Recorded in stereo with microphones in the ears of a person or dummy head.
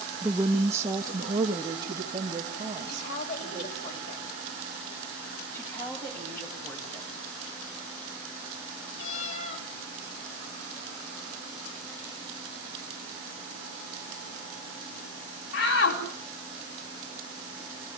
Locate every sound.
0.2 s a woman speaking: 5° right (ahead or behind), 0.7 m; by 3.9 s 20° right (ahead or behind), 4.5 m
2.9 s a woman speaking: 55° left (ahead or behind), 6.5 m
5.5 s a woman speaking: 15° left (ahead or behind), 7 m
9.0 s a cat meowing: 75° left (ahead or behind), 5 m
15.5 s a shout: 85° left, 4 m